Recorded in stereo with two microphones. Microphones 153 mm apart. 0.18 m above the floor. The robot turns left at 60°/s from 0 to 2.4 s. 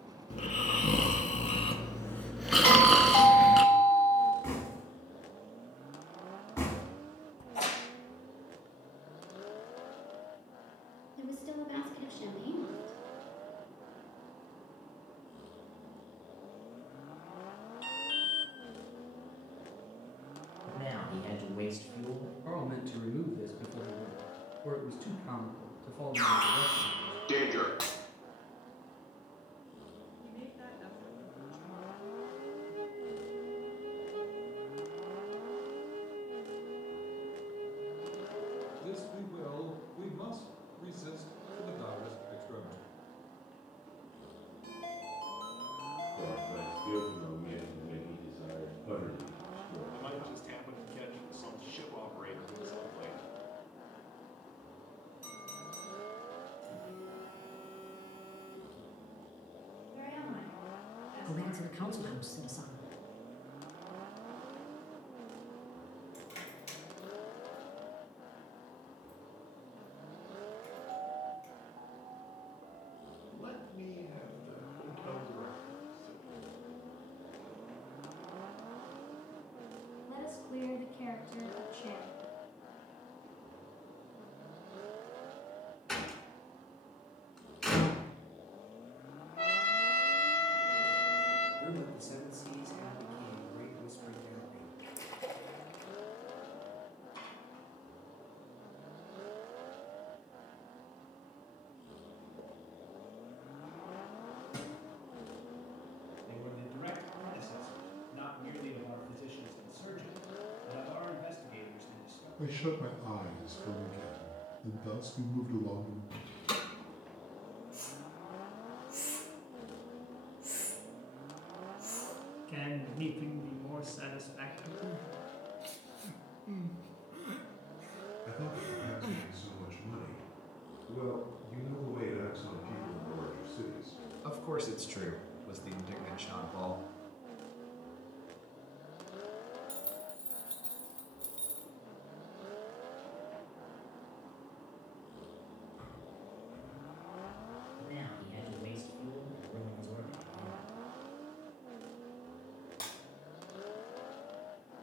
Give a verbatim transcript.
Waste fuel. Carl meant to remove this before he went, for it was too comical to follow the direction. Danger! This we will, we must resist to the direst extremity. Carfax feels no man when he desires utterly. He might just happen to catch some ship operator who is up late. Where am I? Go back to the council house, citizen. Let me have the hotel director. Let us clear the character of Champ. Room of the Seven Seas have became a great whispering gallery. They were the direct predecessors, not merely of our physicians and surgeons, but of our investigators and discoverers. I shut my eyes for a moment, and thus we moved along. Can anything be more satisfactory? I thought that perhaps making so much money. Well, you know the way it acts on people in larger cities. Of course it's true, was the indignant Sean Paul. Now he had to waste fuel and ruin his organ.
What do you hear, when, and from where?
0.3 s snoring: 125° left, 0.6 m; by 3.6 s straight ahead, 0.6 m
2.6 s a doorbell: 15° left (ahead or behind), 2 m
4.4 s knocking: 15° left (ahead or behind), 0.8 m
7.4 s a crack: 50° left (ahead or behind), 0.6 m
11.2 s a woman speaking: 55° left (ahead or behind), 1.9 m
17.8 s an alarm: 30° left (ahead or behind), 0.9 m
20.7 s a man speaking: 20° left (ahead or behind), 3 m
22.4 s a man speaking: 10° left (ahead or behind), 2.5 m
26.1 s an alarm: 25° left (ahead or behind), 1.2 m
27.8 s breaking glass: 25° left (ahead or behind), 2.5 m
30.2 s a woman speaking: 5° right (ahead or behind), 2.5 m
32.0 s a flute: 55° right (ahead or behind), 0.5 m
38.8 s a man speaking: 25° left (ahead or behind), 2.5 m
44.6 s a ringtone: 55° left (ahead or behind), 2 m
46.2 s a man speaking: 5° left (ahead or behind), 3.5 m
49.9 s a man speaking: 10° left (ahead or behind), 1.1 m
55.2 s a clink: 60° left (ahead or behind), 3 m
56.6 s a phone buzzing: 50° left (ahead or behind), 2 m
59.9 s a woman speaking: 50° left (ahead or behind), 3 m
61.2 s a man speaking: 20° left (ahead or behind), 1.3 m
66.1 s crushing: 45° left (ahead or behind), 3.5 m
70.9 s a piano: 55° right (ahead or behind), 0.5 m
73.3 s a man speaking: 45° left (ahead or behind), 2.5 m
80.1 s a woman speaking: 15° left (ahead or behind), 2.0 m
85.9 s a door slam: 5° left (ahead or behind), 1.1 m
89.4 s a trumpet: 45° left (ahead or behind), 2.0 m
91.6 s a man speaking: 45° left (ahead or behind), 3 m
94.8 s a splash: 20° left (ahead or behind), 0.6 m
97.1 s dishes clattering: 25° left (ahead or behind), 3.5 m
102.4 s a pop: centre (ahead or behind), 0.9 m
104.5 s a thud: 20° left (ahead or behind), 2.5 m
106.3 s a man speaking: 50° left (ahead or behind), 2.5 m
112.4 s a man speaking: 10° left (ahead or behind), 3 m
116.1 s a door slam: 35° left (ahead or behind), 1.4 m
117.7 s a whoosh: 65° left (ahead or behind), 2.5 m
122.5 s a woman speaking: centre (ahead or behind), 1.7 m
124.8 s crying: 45° right (ahead or behind), 0.5 m
128.2 s a man speaking: 5° left (ahead or behind), 2.5 m
134.2 s a man speaking: 5° right (ahead or behind), 1.3 m
139.7 s keys jangling: 5° left (ahead or behind), 0.8 m
145.8 s breathing: 15° left (ahead or behind), 0.5 m
147.8 s a man speaking: 65° left (ahead or behind), 2.5 m
152.8 s breaking glass: 80° left, 2.0 m